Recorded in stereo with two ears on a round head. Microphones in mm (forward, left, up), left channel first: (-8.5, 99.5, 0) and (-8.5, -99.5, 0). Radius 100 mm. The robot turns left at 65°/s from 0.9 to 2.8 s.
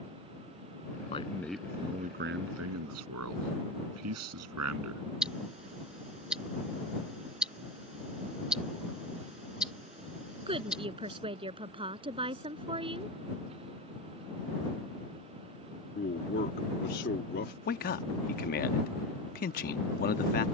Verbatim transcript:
Fighting ain't the only grand thing in this world. Peace is grander. Couldn't you persuade your papa to buy some for you? Will work. What's so rough? Wake up, he commanded, pinching one of the fat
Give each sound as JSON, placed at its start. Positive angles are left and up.
{"t": 1.1, "sound": "a man speaking", "azimuth_deg": 30}
{"t": 5.2, "sound": "ticking", "side_deg": -5}
{"t": 10.5, "sound": "a woman speaking", "side_deg": -25}
{"t": 15.9, "sound": "a man speaking", "side_deg": 40}
{"t": 17.7, "sound": "a man speaking", "side_deg": 40}